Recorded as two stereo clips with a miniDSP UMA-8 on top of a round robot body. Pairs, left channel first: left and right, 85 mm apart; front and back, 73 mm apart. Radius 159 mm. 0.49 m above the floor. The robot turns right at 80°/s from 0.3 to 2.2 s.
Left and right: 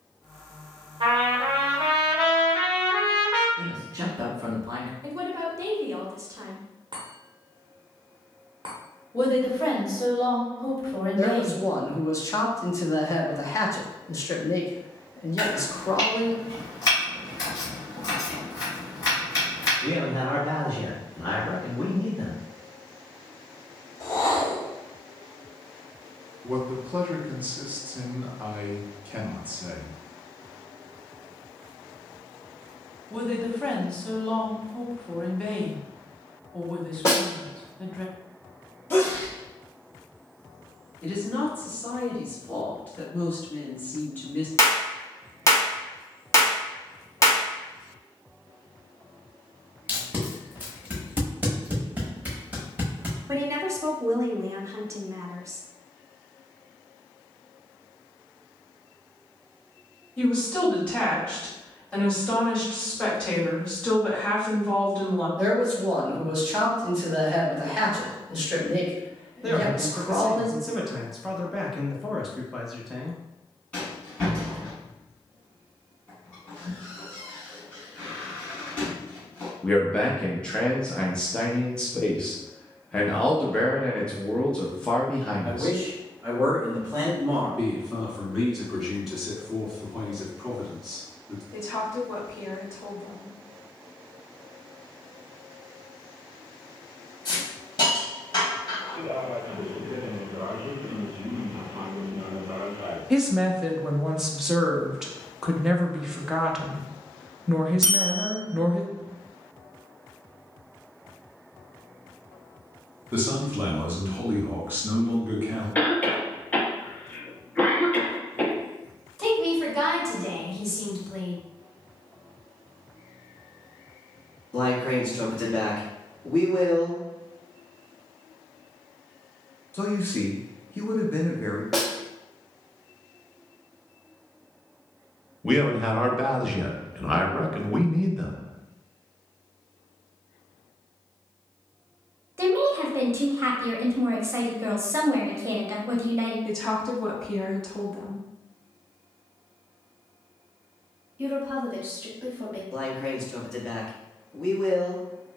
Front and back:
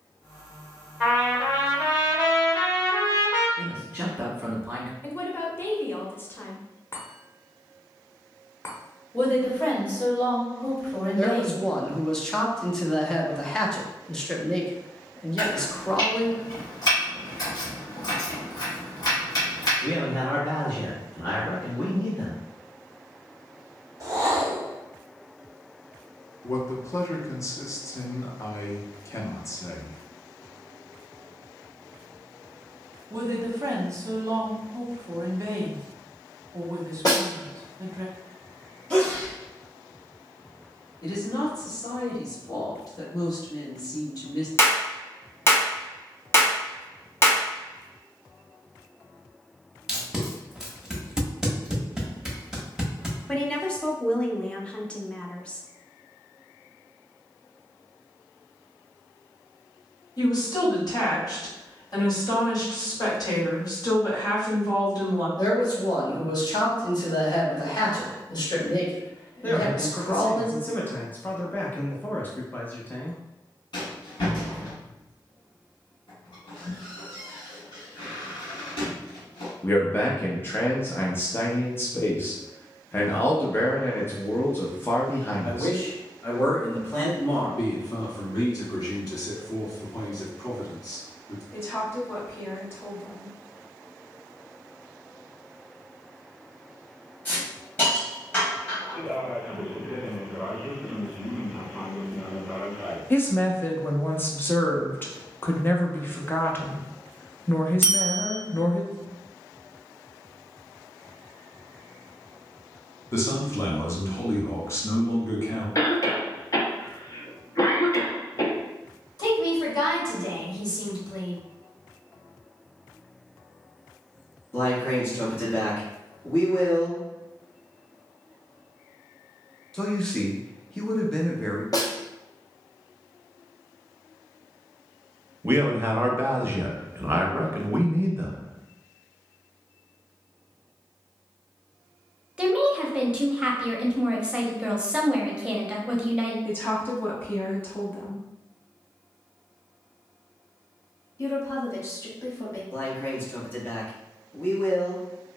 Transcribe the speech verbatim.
They must have jumped out from the blinder. And what about Davy all this time? Were they the friends so long hoped for in vain? There was one who was chopped into the head with a hatchet and stripped naked, and yet is crawling. We haven't had our baths yet, and I reckon we need them. What the pleasure consists in, I cannot say. Were they the friends so long hoped for in vain, or were this moment the dread? It is not society's fault that most men seem to miss. But he never spoke willingly on hunting matters. He was still detached, an astonished spectator, still but half involved in love. There was one who was chopped into the head with a hatchet and stripped naked. There are crawlers and scimitars farther back in the forest, replied Zertain. We are back in trans-Einsteinian space, and Aldebaran and its worlds are far behind us. I wish I were in the planet Mars. Be it far from me to presume to set forth the ways of Providence. They talked of what Pierre had told them. His method, when once observed, could never be forgotten, nor his manner, nor his... The sunflowers and hollyhocks no longer count. Take me for guide today, he seemed to plead. Blind cranes trumpeted back. We will. So you see, he would have been a very... We haven't had our baths yet, and I reckon we need them. There may have been two happier and more excited girls somewhere in Canada where the United... They talked of what Pierre had told them. Fyodor Pavlovich strictly forbade. Blind cranes trumpeted back. We will.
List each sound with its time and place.
1.0 s a trumpet: 85° right, 1.4 m; by 3.5 s 10° left, 1.4 m
3.6 s a man speaking: 115° right, 1.0 m
5.0 s a woman speaking: 55° right, 0.9 m
6.9 s a chime: 55° right, 0.7 m
9.1 s a woman speaking: 60° left, 1.5 m
11.2 s a man speaking: 75° left, 0.8 m
15.4 s chopping: 40° left, 1.5 m
19.8 s a man speaking: 45° left, 1.0 m
24.0 s a whoosh: 140° left, 1.0 m
26.4 s a man speaking: 25° right, 0.8 m
33.1 s a woman speaking: 165° left, 1.0 m
37.0 s a snare drum: 35° left, 1.8 m
38.9 s a sneeze: 55° left, 1.2 m
41.0 s a woman speaking: 25° left, 1.5 m
44.6 s a clap: 45° left, 1.0 m
49.9 s tape being pulled: 115° right, 1.1 m
53.3 s a woman speaking: 70° right, 0.8 m
60.2 s a woman speaking: 15° left, 1.9 m
65.4 s a man speaking: straight ahead, 1.6 m
69.4 s a man speaking: 5° right, 0.8 m
73.7 s a rattle: 15° left, 1.1 m
79.6 s a man speaking: 20° left, 0.7 m
85.4 s a man speaking: 30° right, 1.4 m
87.6 s a man speaking: straight ahead, 2.0 m
91.5 s a woman speaking: 45° left, 1.8 m
97.2 s a hiss: 60° left, 1.4 m
99.0 s a man speaking: 95° right, 1.2 m
103.1 s a woman speaking: 10° right, 0.8 m
107.8 s a bell: 90° right, 1.3 m
113.1 s a man speaking: 30° right, 1.1 m
115.8 s a cough: 20° left, 0.9 m
119.2 s a woman speaking: 5° left, 1.5 m
124.5 s a man speaking: 25° left, 1.3 m
129.7 s a man speaking: 70° left, 0.7 m
131.7 s a snare drum: straight ahead, 0.8 m
135.4 s a man speaking: 170° right, 0.8 m
142.4 s a woman speaking: 115° right, 0.9 m
146.4 s a woman speaking: 15° left, 1.0 m
151.2 s a woman speaking: 25° right, 1.3 m
152.7 s a man speaking: 20° left, 1.1 m